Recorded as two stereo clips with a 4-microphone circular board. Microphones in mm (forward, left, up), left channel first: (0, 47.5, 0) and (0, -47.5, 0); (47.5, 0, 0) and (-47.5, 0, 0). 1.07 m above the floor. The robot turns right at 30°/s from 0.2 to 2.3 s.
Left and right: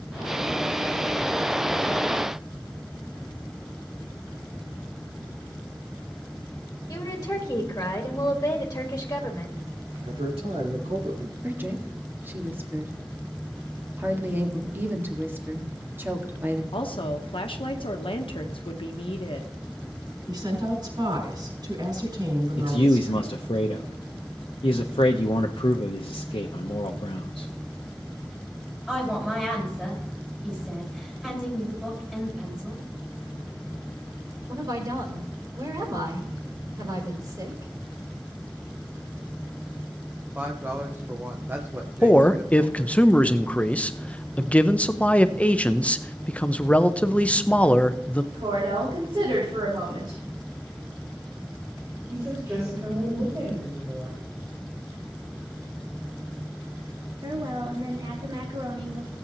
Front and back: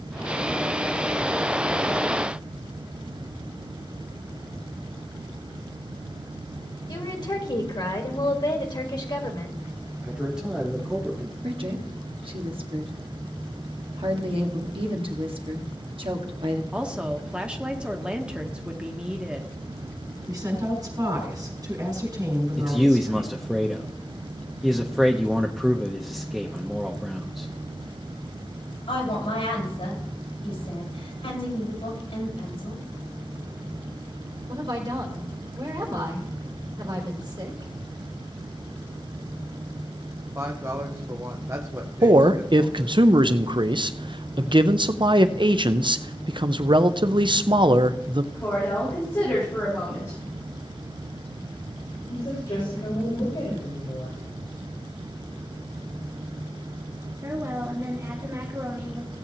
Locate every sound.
6.9 s a woman speaking: 35° left, 1.6 m
10.0 s a man speaking: 100° right, 4.5 m
11.4 s a woman speaking: 160° right, 1.7 m
16.7 s a woman speaking: 100° left, 1.0 m
20.3 s a woman speaking: 130° right, 5 m
22.6 s a man speaking: 95° left, 0.8 m
28.9 s a woman speaking: 5° right, 5.5 m
34.5 s a woman speaking: 140° right, 4 m
40.4 s a man speaking: 145° right, 0.9 m
42.0 s a man speaking: 165° left, 0.6 m
48.3 s a woman speaking: 55° right, 4.5 m
52.1 s a woman speaking: 30° right, 4.5 m
57.2 s a woman speaking: 125° right, 2 m